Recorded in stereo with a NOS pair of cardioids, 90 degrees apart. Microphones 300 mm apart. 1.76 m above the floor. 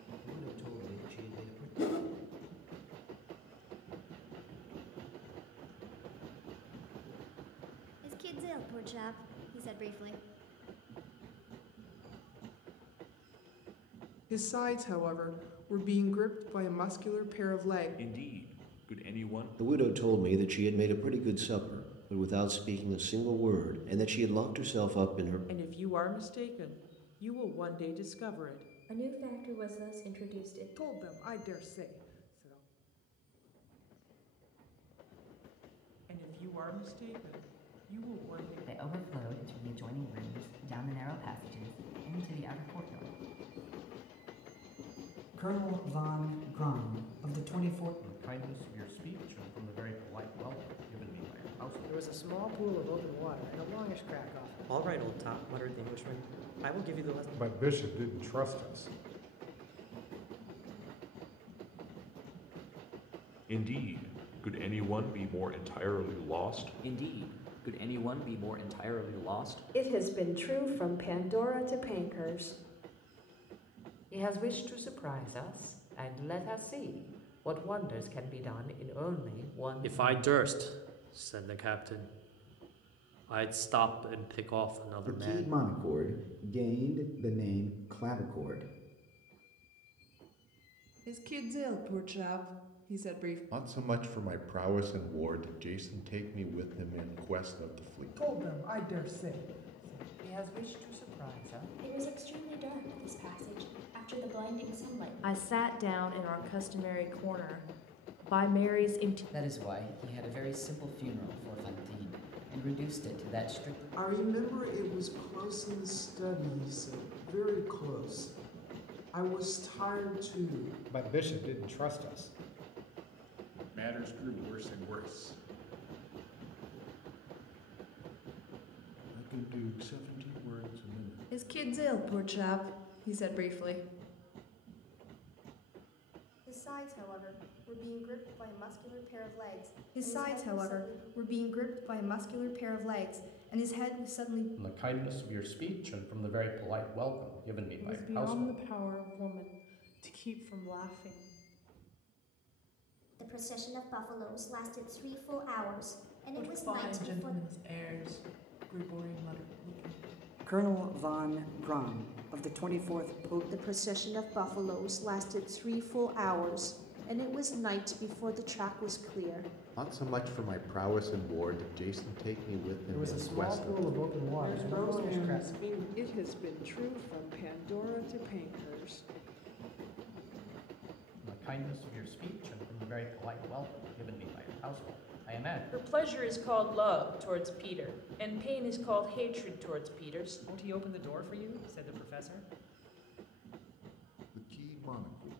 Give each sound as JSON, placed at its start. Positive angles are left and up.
{"t": 0.2, "sound": "a man speaking", "azimuth_deg": -5, "distance_m": 0.9}
{"t": 1.8, "sound": "a whoosh", "azimuth_deg": 45, "distance_m": 0.7}
{"t": 8.0, "sound": "a woman speaking", "azimuth_deg": -45, "distance_m": 0.5}
{"t": 14.3, "sound": "a woman speaking", "azimuth_deg": 55, "distance_m": 0.5}
{"t": 18.0, "sound": "a man speaking", "azimuth_deg": 30, "distance_m": 0.5}
{"t": 19.6, "sound": "a man speaking", "azimuth_deg": -25, "distance_m": 0.5}
{"t": 25.5, "sound": "a woman speaking", "azimuth_deg": 65, "distance_m": 0.5}
{"t": 28.9, "sound": "a woman speaking", "azimuth_deg": -30, "distance_m": 0.7}
{"t": 30.8, "sound": "a woman speaking", "azimuth_deg": 60, "distance_m": 0.5}
{"t": 36.1, "sound": "a woman speaking", "azimuth_deg": -70, "distance_m": 0.8}
{"t": 38.7, "sound": "a man speaking", "azimuth_deg": 5, "distance_m": 1.0}
{"t": 45.4, "sound": "a man speaking", "azimuth_deg": 10, "distance_m": 0.9}
{"t": 48.0, "sound": "a man speaking", "azimuth_deg": 5, "distance_m": 1.0}
{"t": 51.9, "sound": "a man speaking", "azimuth_deg": 60, "distance_m": 0.6}
{"t": 54.7, "sound": "a man speaking", "azimuth_deg": -45, "distance_m": 0.5}
{"t": 57.4, "sound": "a man speaking", "azimuth_deg": -10, "distance_m": 0.7}
{"t": 63.5, "sound": "a man speaking", "azimuth_deg": 5, "distance_m": 0.6}
{"t": 66.8, "sound": "a man speaking", "azimuth_deg": 10, "distance_m": 0.6}
{"t": 69.7, "sound": "a woman speaking", "azimuth_deg": 10, "distance_m": 0.8}
{"t": 74.1, "sound": "a woman speaking", "azimuth_deg": 5, "distance_m": 0.7}
{"t": 79.8, "sound": "a man speaking", "azimuth_deg": -60, "distance_m": 0.5}
{"t": 85.1, "sound": "a man speaking", "azimuth_deg": -5, "distance_m": 0.6}
{"t": 91.1, "sound": "a woman speaking", "azimuth_deg": -30, "distance_m": 0.5}
{"t": 93.5, "sound": "a man speaking", "azimuth_deg": -25, "distance_m": 0.6}
{"t": 98.2, "sound": "a woman speaking", "azimuth_deg": 0, "distance_m": 0.9}
{"t": 100.2, "sound": "a woman speaking", "azimuth_deg": 5, "distance_m": 0.9}
{"t": 101.8, "sound": "a woman speaking", "azimuth_deg": -10, "distance_m": 0.8}
{"t": 105.2, "sound": "a woman speaking", "azimuth_deg": 45, "distance_m": 0.6}
{"t": 109.3, "sound": "a man speaking", "azimuth_deg": 0, "distance_m": 0.9}
{"t": 114.0, "sound": "a woman speaking", "azimuth_deg": 15, "distance_m": 0.9}
{"t": 120.9, "sound": "a man speaking", "azimuth_deg": 25, "distance_m": 0.7}
{"t": 123.7, "sound": "a man speaking", "azimuth_deg": -60, "distance_m": 0.8}
{"t": 129.1, "sound": "a man speaking", "azimuth_deg": 55, "distance_m": 0.7}
{"t": 131.3, "sound": "a woman speaking", "azimuth_deg": 45, "distance_m": 0.6}
{"t": 136.5, "sound": "a woman speaking", "azimuth_deg": 10, "distance_m": 0.9}
{"t": 139.9, "sound": "a woman speaking", "azimuth_deg": 65, "distance_m": 0.7}
{"t": 144.6, "sound": "a man speaking", "azimuth_deg": -15, "distance_m": 0.7}
{"t": 147.8, "sound": "a woman speaking", "azimuth_deg": 25, "distance_m": 0.6}
{"t": 153.2, "sound": "a woman speaking", "azimuth_deg": 10, "distance_m": 0.9}
{"t": 156.3, "sound": "a woman speaking", "azimuth_deg": 0, "distance_m": 0.9}
{"t": 160.5, "sound": "a man speaking", "azimuth_deg": -10, "distance_m": 0.5}
{"t": 163.5, "sound": "a woman speaking", "azimuth_deg": -10, "distance_m": 0.6}
{"t": 169.8, "sound": "a man speaking", "azimuth_deg": 15, "distance_m": 0.6}
{"t": 172.9, "sound": "a man speaking", "azimuth_deg": -10, "distance_m": 0.8}
{"t": 174.4, "sound": "a woman speaking", "azimuth_deg": 15, "distance_m": 0.8}
{"t": 176.0, "sound": "a woman speaking", "azimuth_deg": 35, "distance_m": 0.5}
{"t": 181.2, "sound": "a man speaking", "azimuth_deg": 5, "distance_m": 0.9}
{"t": 185.7, "sound": "a woman speaking", "azimuth_deg": 0, "distance_m": 0.8}
{"t": 190.5, "sound": "a man speaking", "azimuth_deg": 65, "distance_m": 0.7}
{"t": 194.3, "sound": "a man speaking", "azimuth_deg": 55, "distance_m": 0.6}